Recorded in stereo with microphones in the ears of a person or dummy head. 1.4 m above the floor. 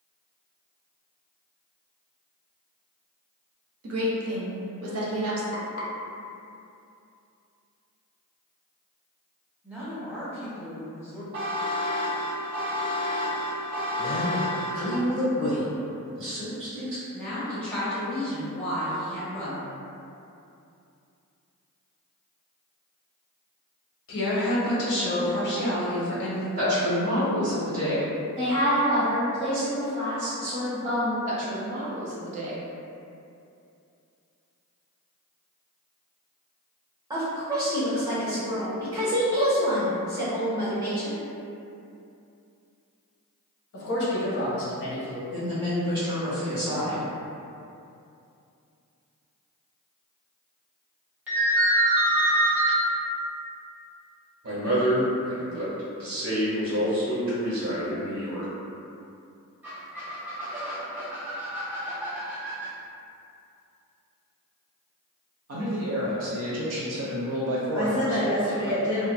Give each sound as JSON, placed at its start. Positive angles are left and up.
{"t": 3.8, "sound": "a woman speaking", "side_deg": -70, "distance_m": 0.7}
{"t": 5.5, "sound": "frying", "side_deg": 55, "distance_m": 0.6}
{"t": 9.6, "sound": "a woman speaking", "side_deg": -10, "distance_m": 0.8}
{"t": 11.3, "sound": "a buzzer", "side_deg": -60, "distance_m": 0.6}
{"t": 14.0, "sound": "a man speaking", "side_deg": -80, "distance_m": 1.3}
{"t": 17.1, "sound": "a woman speaking", "side_deg": 5, "distance_m": 1.2}
{"t": 24.1, "sound": "a woman speaking", "side_deg": 65, "distance_m": 1.0}
{"t": 26.6, "sound": "a woman speaking", "side_deg": -85, "distance_m": 1.6}
{"t": 28.4, "sound": "a woman speaking", "side_deg": -30, "distance_m": 1.2}
{"t": 31.3, "sound": "a woman speaking", "side_deg": -45, "distance_m": 0.7}
{"t": 37.1, "sound": "a woman speaking", "side_deg": -20, "distance_m": 0.8}
{"t": 43.7, "sound": "a man speaking", "side_deg": 65, "distance_m": 0.9}
{"t": 45.3, "sound": "a woman speaking", "side_deg": -25, "distance_m": 0.8}
{"t": 51.3, "sound": "a ringtone", "side_deg": -10, "distance_m": 0.8}
{"t": 54.4, "sound": "a man speaking", "side_deg": -75, "distance_m": 1.5}
{"t": 59.6, "sound": "a squeak", "side_deg": -10, "distance_m": 0.6}
{"t": 65.5, "sound": "a man speaking", "side_deg": -70, "distance_m": 0.5}
{"t": 67.7, "sound": "a woman speaking", "side_deg": -20, "distance_m": 1.3}